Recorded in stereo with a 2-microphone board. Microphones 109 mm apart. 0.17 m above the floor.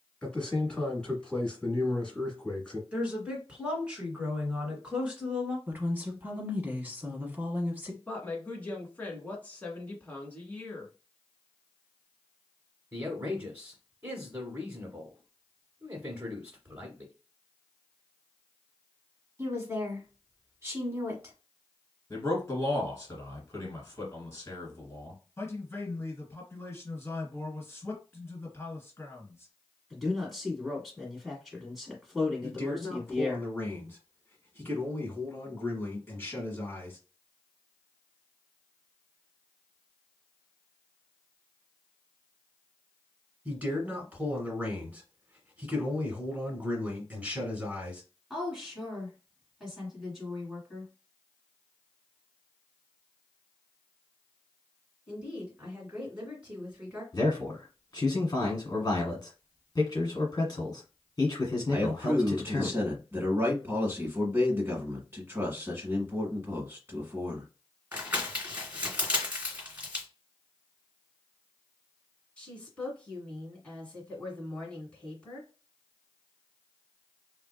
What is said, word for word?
At the same time took place the numerous earthquakes. And there's a big plum tree growing on it, close to the line. But when Sir Palamedes saw the falling of six... But, my good young friend, what's seventy pounds a year? The outrageous is the reasonable, if introduced politely. He was there. She knew it. They broke the law, said I, putting my foot on the stair of the law. Fighting vainly, the population of Zybor was swept into the palace grounds. I do not see the ropes manufactured and sent floating at the mercy of the air. He dared not pull on the reins. He could only hold on grimly and shut his eyes. He dared not pull on the reins. He could only hold on grimly and shut his eyes. Oh, sure, assented the jewelry worker. Indeed, I had great liberty with regard to... Therefore, choosing vines or violets, pictures or pretzels, each with his nickel held to determine. I approved to the Senate that a right policy forbade the government to trust such an important post to a foreigner. She spoke, you mean, as if it were the morning paper?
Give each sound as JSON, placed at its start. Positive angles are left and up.
{"t": 0.2, "sound": "a man speaking", "side_deg": 10, "distance_m": 1.3}
{"t": 2.9, "sound": "a woman speaking", "side_deg": -10, "distance_m": 1.7}
{"t": 5.7, "sound": "a woman speaking", "side_deg": -15, "distance_m": 1.1}
{"t": 8.1, "sound": "a woman speaking", "side_deg": 15, "distance_m": 1.5}
{"t": 12.9, "sound": "a man speaking", "side_deg": -25, "distance_m": 1.1}
{"t": 19.4, "sound": "a woman speaking", "side_deg": -25, "distance_m": 1.2}
{"t": 22.1, "sound": "a man speaking", "side_deg": 25, "distance_m": 1.7}
{"t": 25.4, "sound": "a man speaking", "side_deg": 25, "distance_m": 2.0}
{"t": 29.9, "sound": "a man speaking", "side_deg": 0, "distance_m": 1.8}
{"t": 32.4, "sound": "a man speaking", "side_deg": 20, "distance_m": 1.5}
{"t": 43.5, "sound": "a man speaking", "side_deg": -15, "distance_m": 1.4}
{"t": 48.3, "sound": "a woman speaking", "side_deg": -5, "distance_m": 1.9}
{"t": 55.1, "sound": "a woman speaking", "side_deg": -10, "distance_m": 2.0}
{"t": 57.1, "sound": "a man speaking", "side_deg": 40, "distance_m": 1.4}
{"t": 61.7, "sound": "a man speaking", "side_deg": -20, "distance_m": 1.5}
{"t": 67.9, "sound": "crumpling", "side_deg": -15, "distance_m": 2.0}
{"t": 72.4, "sound": "a woman speaking", "side_deg": 10, "distance_m": 2.0}